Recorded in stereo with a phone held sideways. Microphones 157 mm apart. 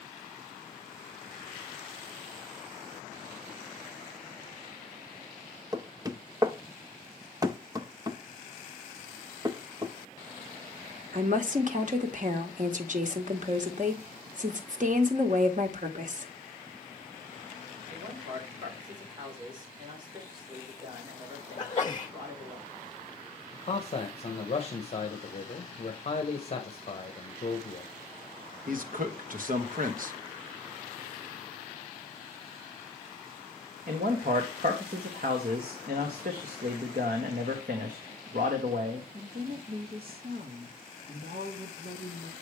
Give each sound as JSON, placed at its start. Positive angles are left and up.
{"t": 5.7, "sound": "knocking", "side_deg": -25, "distance_m": 0.6}
{"t": 11.1, "sound": "a woman speaking", "side_deg": -55, "distance_m": 1.2}
{"t": 17.9, "sound": "a man speaking", "side_deg": -30, "distance_m": 4.5}
{"t": 21.6, "sound": "a sneeze", "side_deg": 30, "distance_m": 0.6}
{"t": 23.5, "sound": "a man speaking", "side_deg": 45, "distance_m": 0.9}
{"t": 28.7, "sound": "a man speaking", "side_deg": -60, "distance_m": 0.9}
{"t": 33.9, "sound": "a man speaking", "side_deg": -70, "distance_m": 1.3}
{"t": 39.1, "sound": "a woman speaking", "side_deg": -75, "distance_m": 1.5}